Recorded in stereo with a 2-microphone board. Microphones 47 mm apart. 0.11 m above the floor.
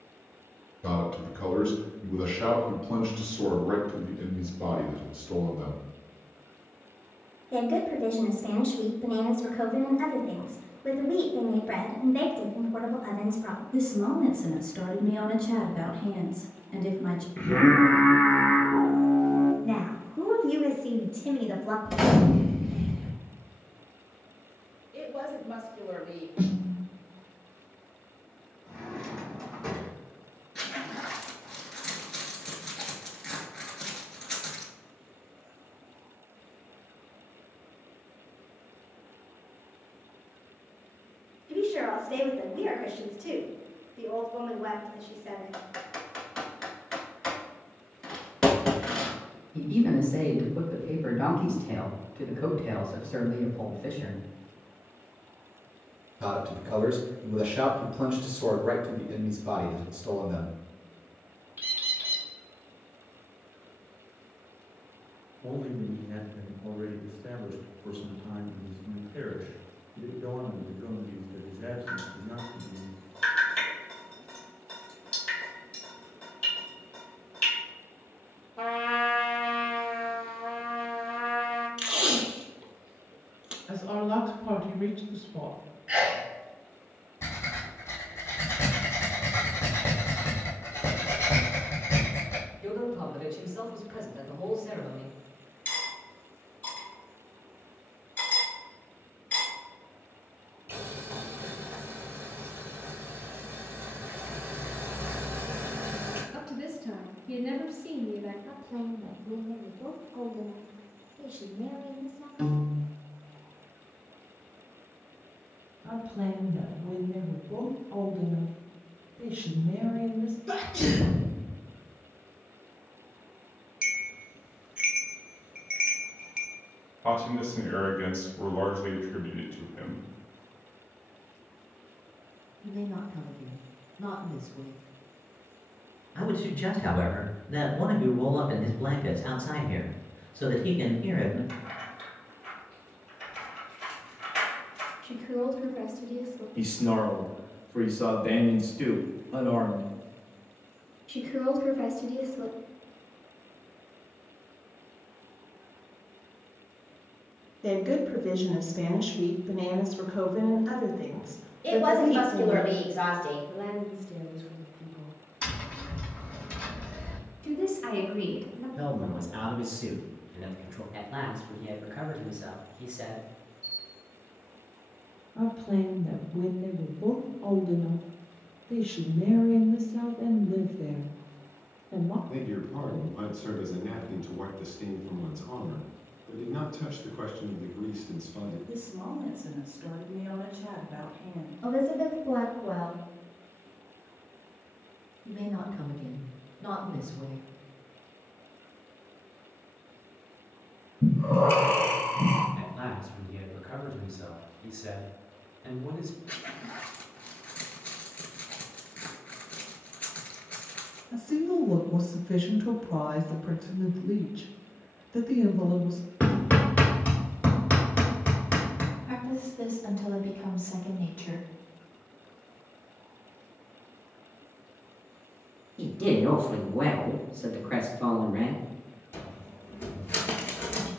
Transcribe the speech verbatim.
uh, to the colors, and with a shout he plunged his sword right through the enemy's body that had stolen them. They had good provision of Spanish wheat, bananas, racoven, and other things. With the wheat they made bread and baked it in portable ovens brought. This long incident started me on a chat about hens, and if my... Ch now, who of you has seen Timmy the Fluff? It wasn't muscular meat. To be sure, I'll stay with them. We are Christians, too. The old woman wept as she said it. He even essayed to put the paper donkey's tail to the coattails of Sir Leopold Fisher. Uh, to the colors, and with a shout he plunged his sword right through the enemy's body that had stolen them. Only when he had been already established for some time in his new parish did it dawn on the Dragones that his absence was not convenient. As Arloc's party reached the spot, Fyodor Pavlovich himself was present at the whole ceremony. Up to this time, he had never seen the event. A plain way. We'll marry both old and young. They should marry in this house. A plain that when they were both old enough, they should marry in this. Haughtiness and arrogance were largely attributed to him. He may not come again. Not in this way. I would suggest, however, that one of you roll up in his blankets outside here, so that he can hear it. She curled her fastidious lip. He snarled, for he saw Banyan stoop, unarmed. She curled her fastidious lip. They had good provision of Spanish wheat, bananas, racoven, and other things. It With wasn't muscular meat exhausting. Gladden the stair was full of people. To this I agreed. No Feldman was out of his suit, and at the control. At last, when he had recovered himself, he said, I planned that when they were both old enough, they should marry in the South and live there. And my beg your pardon might serve as a napkin to wipe the stain from one's armor, but did not touch the question of the greased and spotted. This small incident started me on a chat about hens. Elizabeth Blackwell. He may not come again. Not in this way. At last, when he had recovered himself, he said, and what is... A single look was sufficient to apprise the pretended leech that the invalid was... Practice this until it becomes second nature. He did it awfully well, said the crestfallen Ray.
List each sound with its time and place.
0.8 s a man speaking: 25° left (ahead or behind), 1.7 m; by 5.8 s 5° right (ahead or behind), 2.5 m
7.5 s a woman speaking: 30° left (ahead or behind), 1.5 m
13.7 s a woman speaking: 20° left (ahead or behind), 1.4 m
17.4 s singing: 35° left (ahead or behind), 0.6 m
19.6 s a woman speaking: 20° left (ahead or behind), 2.0 m
21.9 s a gunshot: 5° right (ahead or behind), 0.7 m
24.9 s a woman speaking: centre (ahead or behind), 2.0 m
26.4 s a snare drum: 35° right (ahead or behind), 0.6 m
28.7 s a drawer: 10° left (ahead or behind), 1.7 m
30.6 s a zipper: 10° left (ahead or behind), 0.9 m
41.5 s a woman speaking: 10° right (ahead or behind), 1.6 m
45.5 s typing on a keyboard: 10° left (ahead or behind), 1.3 m
49.5 s a man speaking: 30° left (ahead or behind), 1.9 m
56.2 s a man speaking: 20° right (ahead or behind), 1.7 m
61.6 s a bird: 50° right (ahead or behind), 0.9 m
65.4 s a man speaking: centre (ahead or behind), 1.8 m
71.9 s dripping: 25° left (ahead or behind), 1.2 m
78.6 s a trumpet: 10° left (ahead or behind), 0.7 m
81.8 s tape being pulled: 20° right (ahead or behind), 0.7 m
83.7 s a woman speaking: 25° left (ahead or behind), 1.2 m
85.9 s a sneeze: 25° right (ahead or behind), 1.1 m
87.2 s breathing: 70° left (ahead or behind), 1.1 m
92.6 s a man speaking: 10° right (ahead or behind), 1.8 m
95.7 s cutlery clinking: 40° left (ahead or behind), 0.9 m
100.7 s boiling: 60° right (ahead or behind), 0.8 m
106.3 s a woman speaking: 10° right (ahead or behind), 2.0 m
108.4 s a woman speaking: 20° right (ahead or behind), 1.1 m
112.4 s a piano: 15° right (ahead or behind), 0.6 m
115.8 s a woman speaking: 30° right (ahead or behind), 1.4 m
120.5 s a sneeze: 10° left (ahead or behind), 1.7 m
123.8 s a bell: 25° right (ahead or behind), 0.6 m
127.0 s a man speaking: 30° left (ahead or behind), 1.8 m
132.6 s a woman speaking: 20° left (ahead or behind), 1.4 m
136.2 s a man speaking: 30° left (ahead or behind), 1.5 m
141.5 s keys jangling: 15° left (ahead or behind), 2.0 m
145.0 s a woman speaking: 5° left (ahead or behind), 1.1 m
146.6 s a man speaking: 15° left (ahead or behind), 1.5 m
151.1 s a woman speaking: centre (ahead or behind), 1.1 m
157.6 s a woman speaking: centre (ahead or behind), 1.2 m
161.6 s a woman speaking: 40° left (ahead or behind), 1.4 m
163.5 s a woman speaking: centre (ahead or behind), 1.3 m
165.4 s tapping: 25° left (ahead or behind), 1.3 m
167.4 s a woman speaking: 25° left (ahead or behind), 1.6 m
168.8 s a man speaking: 15° right (ahead or behind), 1.4 m
170.9 s a man speaking: 20° right (ahead or behind), 1.3 m
173.6 s a camera shutter: 5° left (ahead or behind), 1.7 m
175.3 s a woman speaking: 20° left (ahead or behind), 1.6 m
182.3 s a man speaking: 15° left (ahead or behind), 1.9 m
188.7 s a woman speaking: 25° right (ahead or behind), 1.2 m
191.6 s a woman speaking: 25° left (ahead or behind), 1.4 m
195.2 s a woman speaking: 25° left (ahead or behind), 1.4 m
201.0 s breathing: 55° left (ahead or behind), 1.3 m
202.6 s a man speaking: 25° left (ahead or behind), 1.7 m
206.3 s a zipper: 35° left (ahead or behind), 0.5 m
211.1 s a woman speaking: 15° left (ahead or behind), 1.1 m
216.2 s hammering: 30° left (ahead or behind), 1.5 m
219.1 s a woman speaking: 40° left (ahead or behind), 1.6 m
225.8 s a man speaking: 30° left (ahead or behind), 1.4 m
229.1 s a cupboard door: 50° left (ahead or behind), 1.0 m